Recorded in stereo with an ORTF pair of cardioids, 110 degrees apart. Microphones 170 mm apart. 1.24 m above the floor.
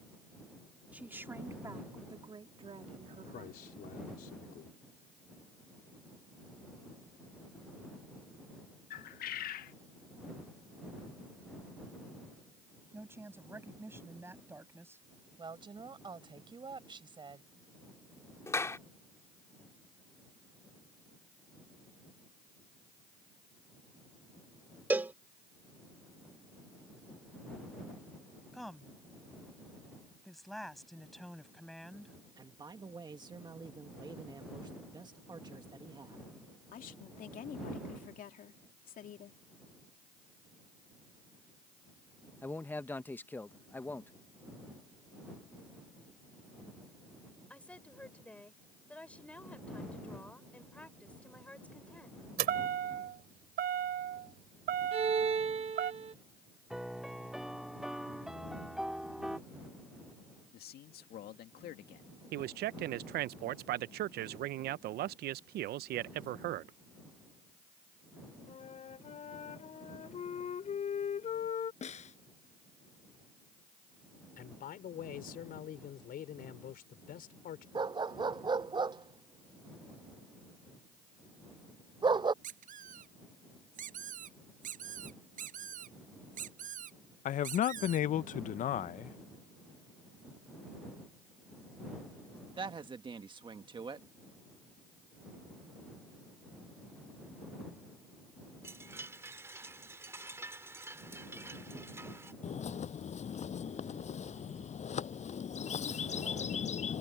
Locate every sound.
0.9 s a woman speaking: 10° right; by 3.8 s 50° right
3.3 s a man speaking: 65° left
8.9 s a bird: 60° left
12.9 s a woman speaking: 15° right
15.4 s a woman speaking: 25° right
18.5 s a clap: 15° left
24.9 s a cowbell: 10° right
28.5 s a woman speaking: straight ahead
32.4 s a man speaking: 25° right
36.7 s a woman speaking: 55° left
42.4 s a man speaking: 10° left
47.5 s a woman speaking: 10° left
52.4 s a chime: 65° right
54.9 s a violin: 35° right
56.7 s a piano: straight ahead
60.5 s a man speaking: 70° left
62.3 s a man speaking: 70° right
68.5 s a flute: 45° left
71.8 s a snare drum: 40° left
74.4 s a man speaking: 60° left
77.8 s a dog barking: 25° right
82.4 s a squeak: 55° right
87.2 s a man speaking: 50° left
92.6 s a woman speaking: 25° right
98.6 s a chime: 15° right
102.4 s a bird: 45° left